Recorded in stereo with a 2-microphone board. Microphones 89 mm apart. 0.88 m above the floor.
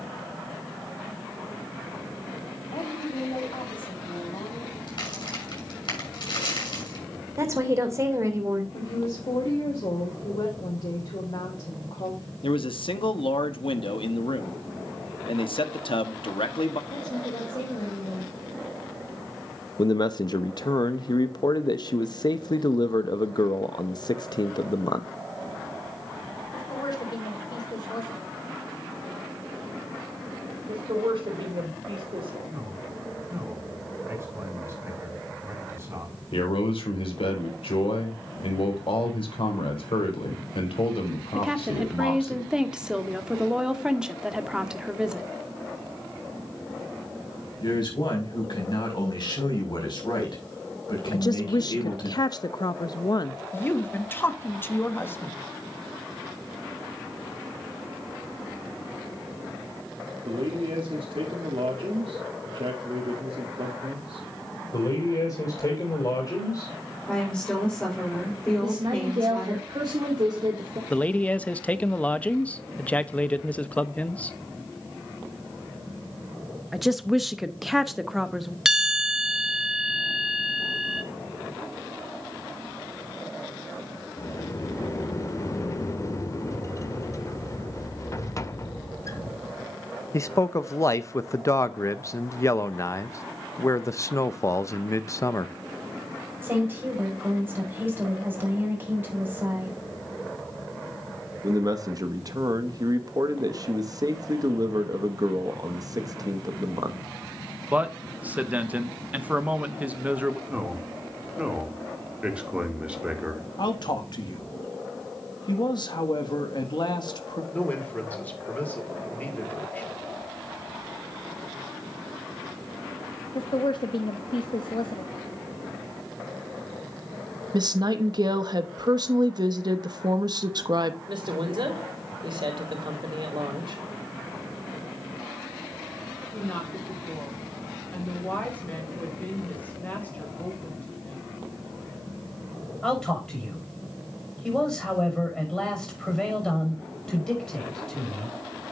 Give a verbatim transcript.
That's why he don't say there anymore. When he was forty years old, he went one day to a mountain called... There was a single large window in the room, and they set the tub directly behind. That's why he don't say there anymore. When the messenger returned, he reported that she was safely delivered of a girl on the sixteenth of the month. What's the worst of being in a beastless house? What's the worst of being in a beastless house? No, no. I explained this thing. Stop. He arose from his bed with joy and woke all his comrades hurriedly and told them the prophecy. The captain had praised and thanked Sylvia for the loyal friendship that had prompted her visit. There is one who can not only show you what is right, but can I just make wish you could to... catch the Croppers one. You've been talking to your husband. The lady as has taken the lodgings, ejaculated Missus Bucklands. The lady as has taken the lodgings. I am still a sufferer. The old Miss Nightingale had personally visited the... The lady as has taken the lodgings, ejaculated Missus Clubkins. I just wish she could catch the Croppers. He spoke of life with the dog ribs and yellow knives, where the snow falls in midsummer. Saint Hubert glanced up hastily as Diana came to his side. When the messenger returned, he reported that she was safely delivered of a girl on the sixteenth of the month. But, said Denton, and for a moment his miserable... No, no, exclaimed Miss Baker. I'll talk to you. He was, however, at last... No inference is permissible, needed. What's the worst of being a beastly solicitor? Miss Nightingale had personally visited the former subscriber. Mister Windsor, he said to the company at large. He knocked at the door, and the wise man who had been his master opened to him. I'll talk to you. He was, however, at last prevailed on to dictate to me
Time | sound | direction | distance
2.7 | a woman speaking | 70° left (ahead or behind) | 5 m
4.9 | a crack | 55° left (ahead or behind) | 6.5 m
7.4 | a woman speaking | 35° right (ahead or behind) | 3 m
8.7 | a woman speaking | 60° left (ahead or behind) | 3.5 m
12.4 | a man speaking | 75° left (ahead or behind) | 1.2 m
16.9 | a woman speaking | 50° left (ahead or behind) | 3.5 m
19.8 | a man speaking | 50° left (ahead or behind) | 0.8 m
26.5 | a woman speaking | 55° left (ahead or behind) | 4 m
30.7 | a woman speaking | 65° right (ahead or behind) | 3.5 m
32.5 | a man speaking | 25° right (ahead or behind) | 6.5 m
36.3 | a man speaking | 80° left | 4.5 m
41.4 | a woman speaking | 10° right (ahead or behind) | 1.5 m
47.6 | a man speaking | 55° left (ahead or behind) | 6 m
51.1 | a woman speaking | 50° left (ahead or behind) | 0.5 m
53.5 | a woman speaking | 25° left (ahead or behind) | 1.4 m
60.2 | a man speaking | 65° right (ahead or behind) | 2.5 m
64.7 | a man speaking | 40° left (ahead or behind) | 3.5 m
67.0 | a woman speaking | 10° left (ahead or behind) | 3.5 m
68.6 | a woman speaking | 50° right (ahead or behind) | 1.9 m
70.9 | a man speaking | 15° left (ahead or behind) | 0.7 m
76.7 | a woman speaking | centre (ahead or behind) | 0.8 m
78.7 | a bell | 5° right (ahead or behind) | 1.2 m
84.2 | a sliding door | 35° left (ahead or behind) | 0.7 m
90.1 | a man speaking | 35° left (ahead or behind) | 0.6 m
96.4 | a woman speaking | 25° right (ahead or behind) | 5 m
101.4 | a man speaking | 45° right (ahead or behind) | 1.4 m
107.7 | a man speaking | 20° right (ahead or behind) | 1.0 m
110.5 | a man speaking | 15° right (ahead or behind) | 2.5 m
113.6 | a man speaking | 55° left (ahead or behind) | 1.7 m
117.5 | a man speaking | 20° left (ahead or behind) | 2.5 m
123.3 | a woman speaking | 60° left (ahead or behind) | 0.8 m
127.5 | a woman speaking | 50° right (ahead or behind) | 1.0 m
131.1 | a woman speaking | 60° right (ahead or behind) | 3.5 m
136.3 | a woman speaking | 20° left (ahead or behind) | 5 m
142.8 | a man speaking | 10° left (ahead or behind) | 5.5 m